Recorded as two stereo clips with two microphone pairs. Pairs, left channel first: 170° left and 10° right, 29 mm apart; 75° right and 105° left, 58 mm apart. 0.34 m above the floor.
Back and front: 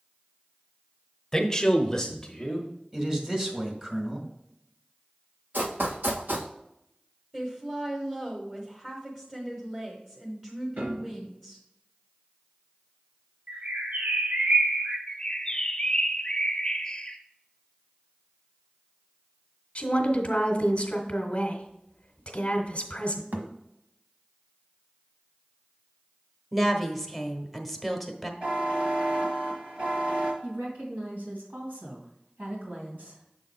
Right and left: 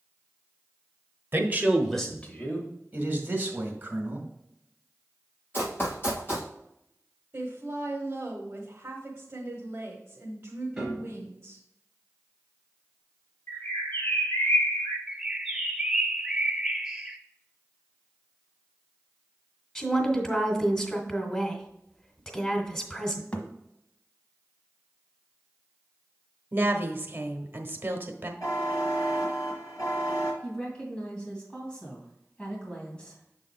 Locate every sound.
1.3 s a man speaking: 115° left, 1.1 m; by 2.7 s 105° right, 1.4 m
2.9 s a man speaking: 55° left, 2.0 m
5.5 s running footsteps: 20° right, 4 m
7.3 s a woman speaking: 65° left, 1.3 m
10.8 s a piano: 25° left, 1.7 m
13.5 s a bird: 20° right, 2.5 m
15.1 s a bird: straight behind, 0.9 m
19.8 s a woman speaking: 145° right, 1.6 m
23.3 s a thud: 5° right, 1.2 m
26.5 s a woman speaking: 80° left, 1.1 m
28.4 s a buzzer: 60° right, 3.5 m
30.4 s a woman speaking: 5° right, 2.5 m